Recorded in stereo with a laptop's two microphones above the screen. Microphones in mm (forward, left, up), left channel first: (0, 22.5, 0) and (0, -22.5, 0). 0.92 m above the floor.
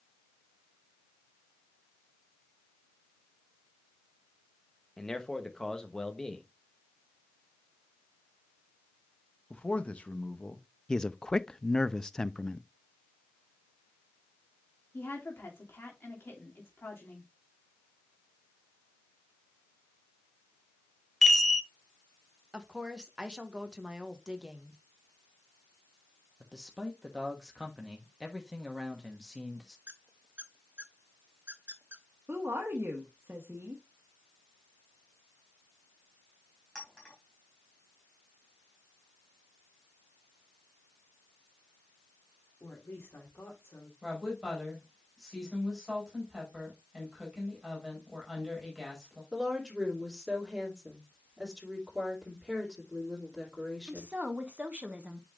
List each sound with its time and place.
5.0 s a man speaking: 15° left (ahead or behind), 0.9 m
9.5 s a man speaking: 30° left (ahead or behind), 0.7 m
10.9 s a man speaking: 15° left (ahead or behind), 0.5 m
14.9 s a woman speaking: 65° left (ahead or behind), 2.5 m
21.2 s a chime: 5° left (ahead or behind), 1.0 m
22.5 s a woman speaking: 20° right (ahead or behind), 0.8 m
26.4 s a man speaking: centre (ahead or behind), 1.1 m
29.9 s a squeak: 45° right (ahead or behind), 0.8 m
32.3 s a woman speaking: 65° right (ahead or behind), 1.3 m
36.8 s a clink: 15° left (ahead or behind), 3.5 m
42.6 s a woman speaking: 75° left (ahead or behind), 2.5 m
44.0 s a woman speaking: 5° right (ahead or behind), 4 m
49.3 s a woman speaking: 15° right (ahead or behind), 2.5 m
53.9 s a woman speaking: 35° right (ahead or behind), 1.0 m